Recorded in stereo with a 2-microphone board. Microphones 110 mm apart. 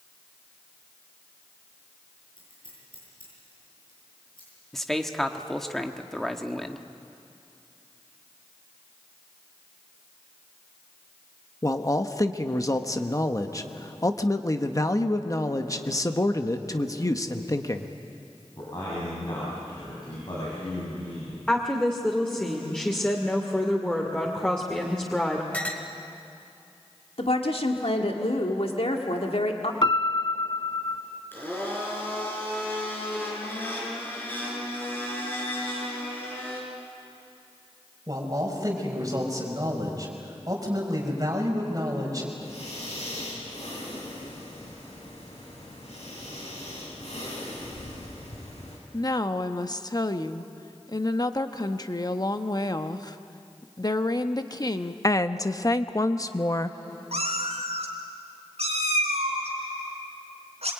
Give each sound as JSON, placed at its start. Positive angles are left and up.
{"t": 2.4, "sound": "scissors", "side_deg": 50, "distance_m": 10.0}
{"t": 4.7, "sound": "a man speaking", "side_deg": 5, "distance_m": 1.4}
{"t": 11.6, "sound": "a man speaking", "side_deg": 30, "distance_m": 1.1}
{"t": 18.6, "sound": "a man speaking", "side_deg": 40, "distance_m": 7.0}
{"t": 21.5, "sound": "a woman speaking", "side_deg": 10, "distance_m": 2.0}
{"t": 25.5, "sound": "a clink", "side_deg": 15, "distance_m": 2.0}
{"t": 27.2, "sound": "a woman speaking", "side_deg": 65, "distance_m": 2.0}
{"t": 29.8, "sound": "a piano", "side_deg": 45, "distance_m": 1.0}
{"t": 31.3, "sound": "a blender", "side_deg": 20, "distance_m": 5.5}
{"t": 38.1, "sound": "a man speaking", "side_deg": -30, "distance_m": 5.0}
{"t": 42.4, "sound": "breathing", "side_deg": 75, "distance_m": 7.0}
{"t": 48.9, "sound": "a woman speaking", "side_deg": 35, "distance_m": 1.0}
{"t": 55.0, "sound": "a woman speaking", "side_deg": 30, "distance_m": 0.8}
{"t": 57.1, "sound": "a cat meowing", "side_deg": -75, "distance_m": 3.0}